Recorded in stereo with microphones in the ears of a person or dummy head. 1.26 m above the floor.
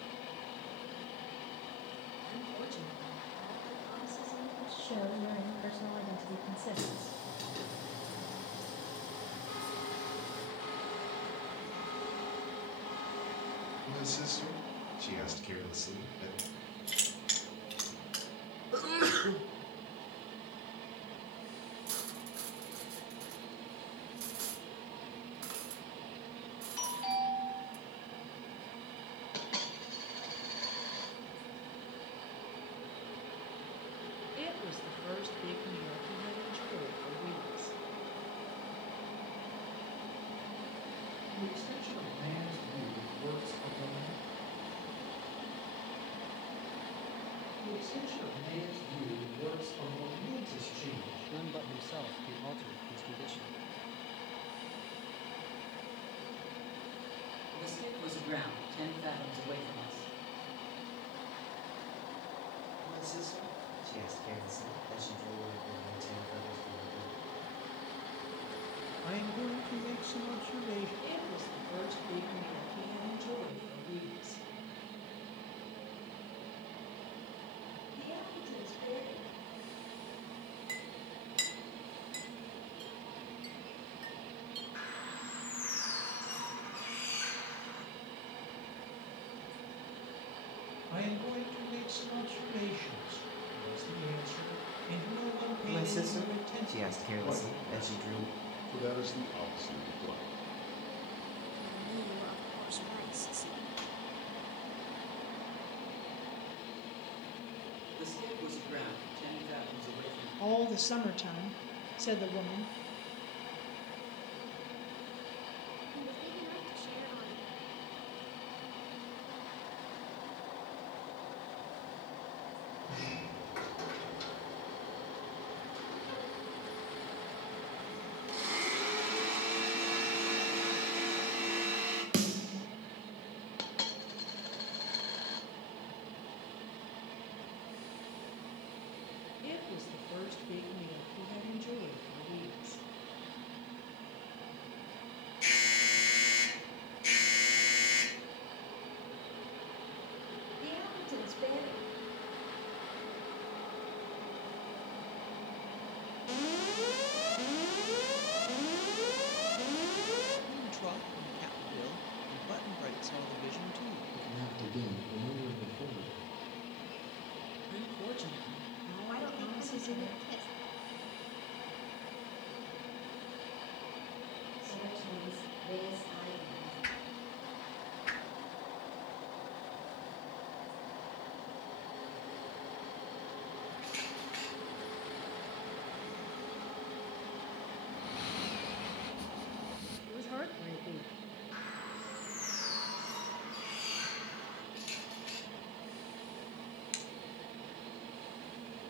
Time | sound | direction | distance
2.2 | a woman speaking | 85° left | 2 m
4.6 | a woman speaking | 35° left (ahead or behind) | 0.9 m
6.7 | a running tap | 35° left (ahead or behind) | 5 m
9.5 | a buzzer | 40° left (ahead or behind) | 2 m
13.8 | a man speaking | 40° left (ahead or behind) | 2.5 m
16.4 | crushing | centre (ahead or behind) | 3.5 m
18.7 | a sneeze | 75° right (ahead or behind) | 0.7 m
21.9 | cutlery clinking | 75° right (ahead or behind) | 1.0 m
26.8 | a doorbell | 15° left (ahead or behind) | 5 m
29.3 | a dropped coin | 15° left (ahead or behind) | 2.5 m
34.4 | a woman speaking | 10° right (ahead or behind) | 1.1 m
41.3 | a man speaking | 25° right (ahead or behind) | 3 m
47.6 | a man speaking | 15° left (ahead or behind) | 5 m
51.3 | a man speaking | centre (ahead or behind) | 0.6 m
57.5 | a man speaking | 25° right (ahead or behind) | 2.5 m
62.8 | a man speaking | 20° left (ahead or behind) | 4 m
69.0 | a man speaking | 10° left (ahead or behind) | 0.5 m
71.0 | a woman speaking | 15° left (ahead or behind) | 2.5 m
78.0 | a woman speaking | 45° left (ahead or behind) | 4 m
80.7 | a clink | 30° right (ahead or behind) | 1.6 m
84.8 | a bird | 10° left (ahead or behind) | 1.2 m
90.9 | a man speaking | 50° right (ahead or behind) | 1.8 m
95.7 | a man speaking | 15° right (ahead or behind) | 0.9 m
97.2 | a man speaking | 25° left (ahead or behind) | 1.5 m
101.6 | a woman speaking | 65° right (ahead or behind) | 0.6 m
103.8 | a pop | 10° left (ahead or behind) | 3.5 m
107.9 | a man speaking | 50° right (ahead or behind) | 2.5 m
110.4 | a woman speaking | 35° left (ahead or behind) | 0.9 m
115.9 | a woman speaking | 70° right (ahead or behind) | 0.9 m
122.8 | a sliding door | 85° left | 3 m
128.3 | a blender | 15° right (ahead or behind) | 1.7 m
132.1 | a snare drum | 40° right (ahead or behind) | 0.8 m
133.6 | a dropped coin | 15° left (ahead or behind) | 0.7 m
139.4 | a woman speaking | 45° left (ahead or behind) | 0.9 m
145.4 | an alarm | 60° left (ahead or behind) | 1.7 m
150.6 | a woman speaking | 50° right (ahead or behind) | 1.7 m
156.3 | an alarm | 35° left (ahead or behind) | 1.3 m
160.5 | a woman speaking | 55° left (ahead or behind) | 0.6 m
164.1 | a man speaking | 35° right (ahead or behind) | 1.4 m
167.7 | a woman speaking | 30° left (ahead or behind) | 0.9 m
169.1 | a woman speaking | 85° left | 1.1 m
174.6 | a woman speaking | 35° left (ahead or behind) | 4 m
176.8 | a whoosh | 45° left (ahead or behind) | 1.5 m
183.8 | a camera shutter | 15° left (ahead or behind) | 3 m
187.9 | breathing | 50° left (ahead or behind) | 0.9 m
190.1 | a woman speaking | 5° right (ahead or behind) | 0.6 m
191.5 | a bird | 30° left (ahead or behind) | 6 m
194.8 | a camera shutter | 65° left (ahead or behind) | 4 m
196.9 | a crack | 55° left (ahead or behind) | 1.0 m